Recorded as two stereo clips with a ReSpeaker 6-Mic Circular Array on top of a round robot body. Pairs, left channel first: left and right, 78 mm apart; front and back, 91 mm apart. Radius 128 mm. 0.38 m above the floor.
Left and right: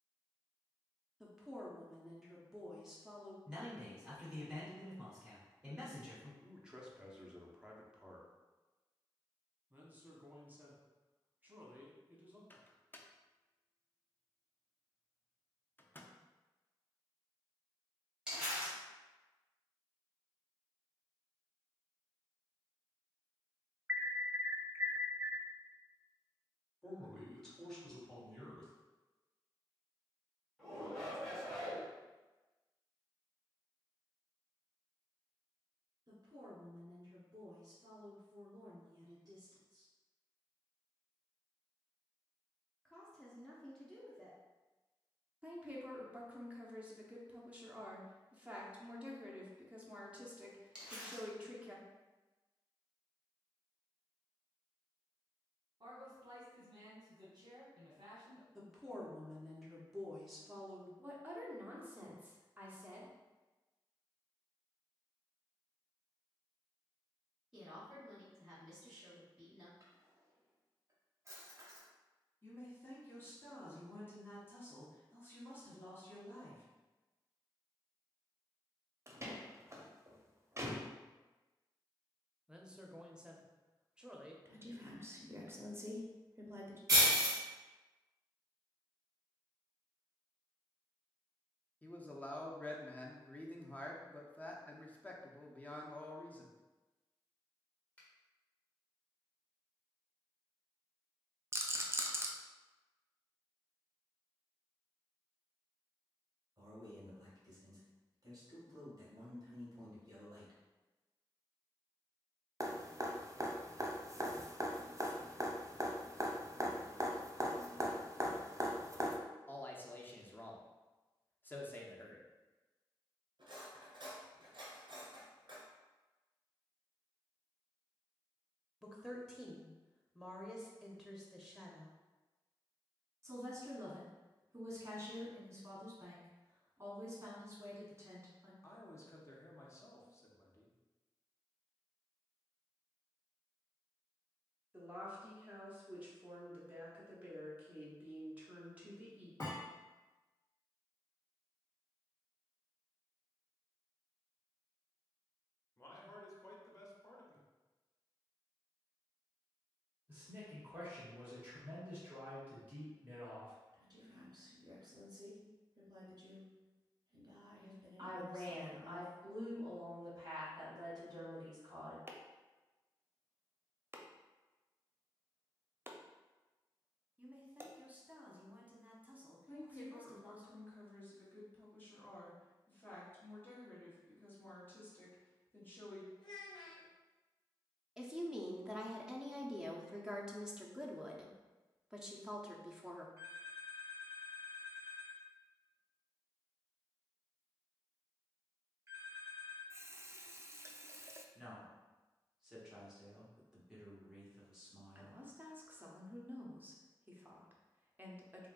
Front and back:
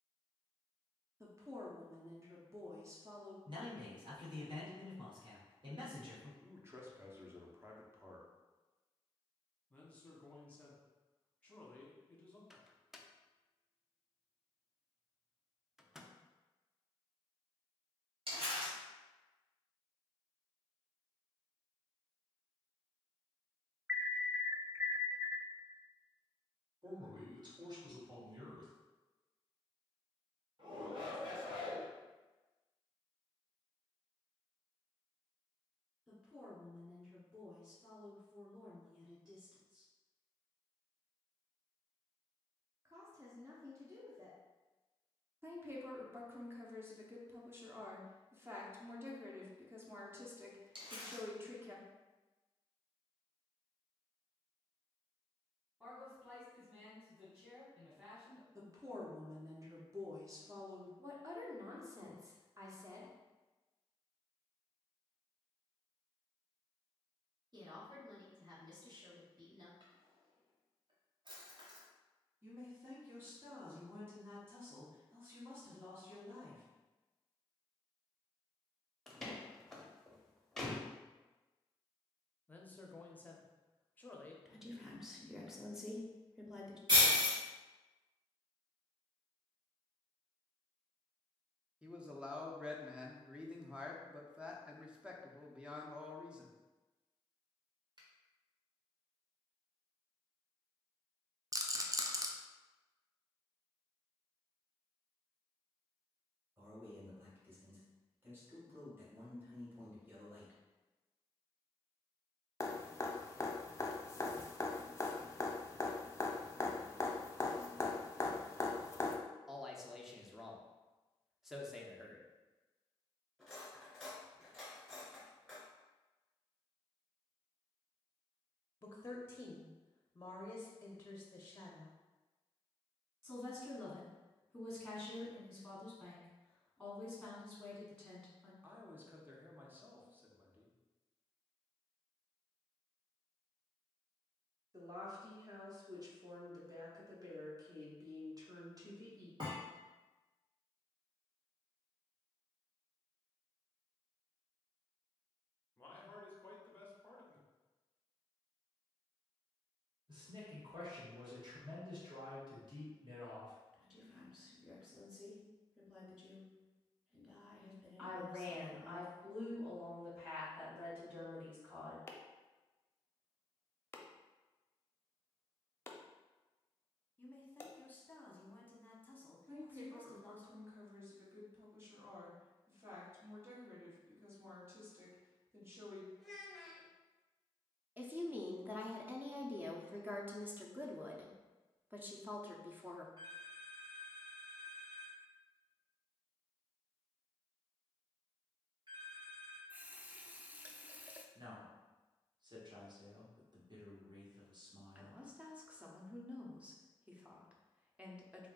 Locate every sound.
1.2 s a woman speaking: 170° right, 0.9 m
3.5 s a man speaking: 170° right, 1.8 m
6.4 s a man speaking: 160° right, 0.9 m
9.7 s a man speaking: 55° right, 1.2 m
12.5 s a microwave: 100° left, 0.6 m
18.3 s crumpling: 170° right, 1.8 m
23.9 s an alarm: 135° right, 0.7 m
26.8 s a man speaking: 175° left, 1.9 m
30.6 s a shout: 175° left, 1.9 m
36.1 s a woman speaking: 95° right, 1.6 m
42.9 s a woman speaking: 170° left, 0.9 m
45.4 s a woman speaking: 150° right, 1.0 m
50.8 s crumpling: 165° right, 1.1 m
55.8 s a man speaking: 105° right, 1.6 m
58.5 s a woman speaking: 175° right, 1.2 m
61.0 s a woman speaking: 150° right, 1.2 m
67.5 s a woman speaking: 170° right, 1.7 m
69.8 s a drawer: 145° right, 1.0 m
72.4 s a man speaking: 130° left, 1.6 m
79.1 s a door slam: 85° right, 0.9 m
82.5 s a man speaking: 30° right, 0.8 m
84.5 s a woman speaking: 100° right, 1.0 m
86.9 s breaking glass: 140° right, 1.6 m
91.8 s a man speaking: 120° left, 0.8 m
98.0 s a finger snap: 160° left, 1.7 m
101.5 s a rattle: 140° right, 0.6 m
106.6 s a man speaking: 120° right, 2.0 m
112.6 s dripping: 55° right, 0.7 m
119.5 s a man speaking: 100° left, 0.8 m
123.4 s cutlery clinking: 95° right, 1.5 m
128.8 s a woman speaking: 5° left, 0.8 m
133.2 s a woman speaking: 85° right, 1.6 m
138.6 s a man speaking: 120° left, 1.0 m
144.7 s a woman speaking: 155° right, 1.3 m
149.4 s a thud: 140° left, 1.4 m
155.8 s a man speaking: 60° left, 1.1 m
160.1 s a man speaking: 160° right, 1.9 m
163.7 s a woman speaking: 100° right, 1.9 m
168.0 s a woman speaking: 115° right, 1.9 m
172.1 s chopping: 50° right, 0.7 m
177.2 s a man speaking: 45° right, 1.0 m
179.5 s a woman speaking: 135° left, 1.5 m
186.2 s a child speaking: 90° left, 1.2 m
188.0 s a woman speaking: 160° right, 0.8 m
193.2 s a phone ringing: 145° right, 1.6 m
199.7 s a running tap: 115° right, 0.5 m
201.3 s a man speaking: 170° right, 1.2 m
204.9 s a woman speaking: 120° right, 0.9 m